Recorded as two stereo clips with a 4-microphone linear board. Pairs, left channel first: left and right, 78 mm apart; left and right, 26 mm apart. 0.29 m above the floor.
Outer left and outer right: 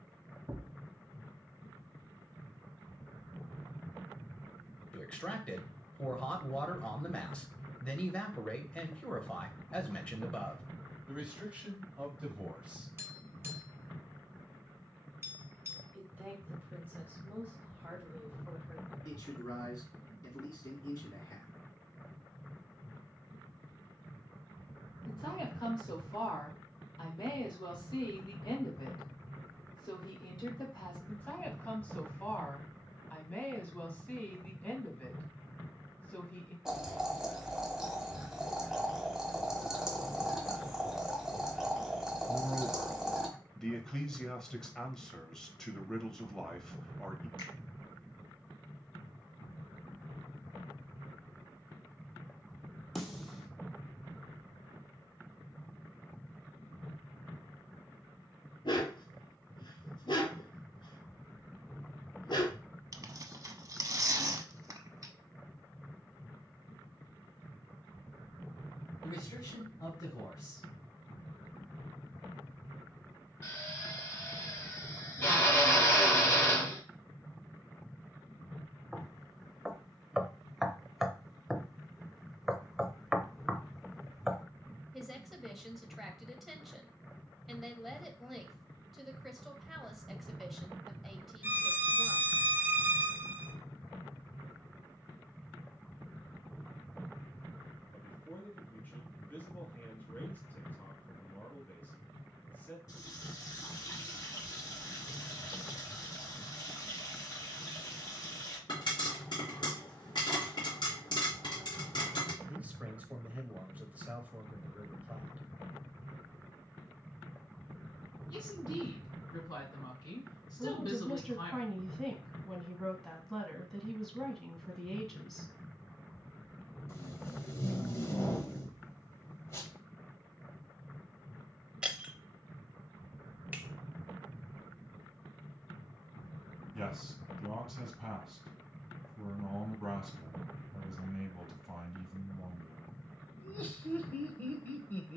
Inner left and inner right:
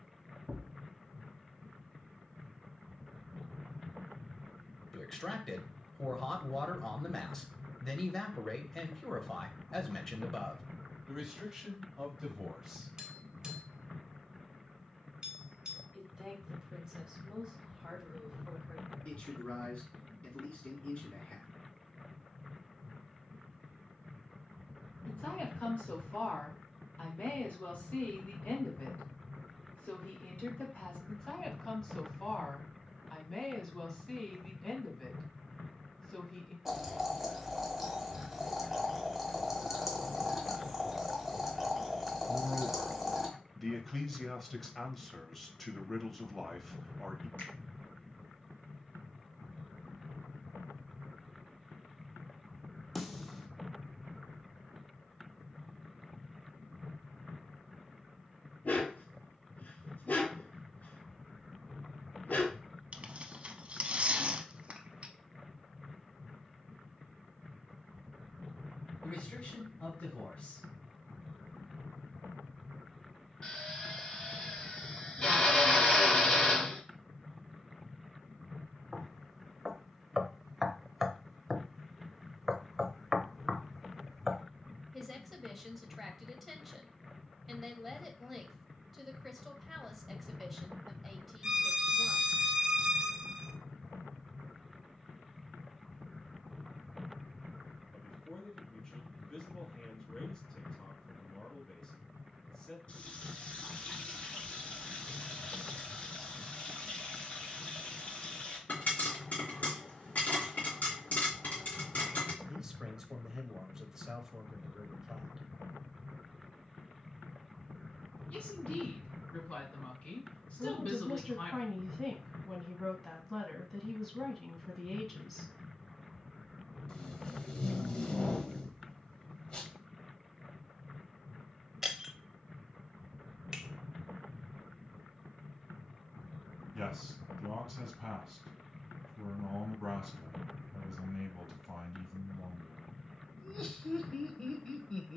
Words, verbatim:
To extract it, pour hot water on the mass, then evaporate and purify as mentioned above. The restriction of divorce. It thanked the princess most heartily for her. It should rise at least an inch and a half. Since I have come so far, I may as well see the end of it. So he entered the past. Since I have come so far, I may as well see the end of it. So he. Moreover, the ecclesiastic's answers to the riddles of life are each. The restriction of divorce. His exhibitions attracted attention, and they led at length to the Crystal Palace exhibition of eighteen fifty-one. But before they could reach it, invisible hands raised Tik-Tok from the marble basin and sent These springs form the headwaters of the South Fork of the River Platte. Yes, indeed, replied the monkey, still Little busily did Mister Criney think, when he wrote that letter, that he was writing for the ages. Yes, the ox has passed, for in all Nebraska I was unable to find even one good.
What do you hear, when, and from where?
0.5 s a thud: 45° right (ahead or behind), 0.7 m
4.9 s a man speaking: 15° left (ahead or behind), 1.1 m
11.1 s a man speaking: 15° right (ahead or behind), 1.8 m
13.0 s tapping: 25° right (ahead or behind), 1.3 m
15.9 s a woman speaking: 25° right (ahead or behind), 1.7 m
19.1 s a man speaking: 50° left (ahead or behind), 2.5 m
25.1 s a woman speaking: 65° left (ahead or behind), 3 m
31.1 s a woman speaking: 20° left (ahead or behind), 1.5 m
36.6 s boiling: 5° right (ahead or behind), 1.4 m
42.3 s a man speaking: 5° left (ahead or behind), 1.0 m
47.4 s a finger snap: 65° left (ahead or behind), 3 m
53.0 s a snare drum: centre (ahead or behind), 1.1 m
58.6 s a dog barking: 70° left (ahead or behind), 1.6 m
62.9 s tearing paper: 45° right (ahead or behind), 0.6 m
69.0 s a man speaking: 50° left (ahead or behind), 1.9 m
73.4 s a drill: 30° left (ahead or behind), 1.9 m
78.9 s knocking: 5° right (ahead or behind), 0.5 m
84.9 s a woman speaking: centre (ahead or behind), 1.1 m
91.4 s a violin: 25° right (ahead or behind), 0.7 m
97.9 s a man speaking: 20° left (ahead or behind), 2 m
102.9 s a running tap: 45° left (ahead or behind), 2 m
108.7 s a pop: 65° left (ahead or behind), 2.5 m
112.4 s a man speaking: 20° right (ahead or behind), 0.9 m
118.3 s a woman speaking: 55° left (ahead or behind), 2.5 m
120.6 s a woman speaking: 10° left (ahead or behind), 1.8 m
126.9 s tape being pulled: 35° left (ahead or behind), 1.1 m
131.8 s breaking glass: 15° right (ahead or behind), 0.7 m
133.5 s a finger snap: 20° right (ahead or behind), 0.8 m
136.7 s a man speaking: centre (ahead or behind), 2.0 m
143.4 s laughter: 20° left (ahead or behind), 1.0 m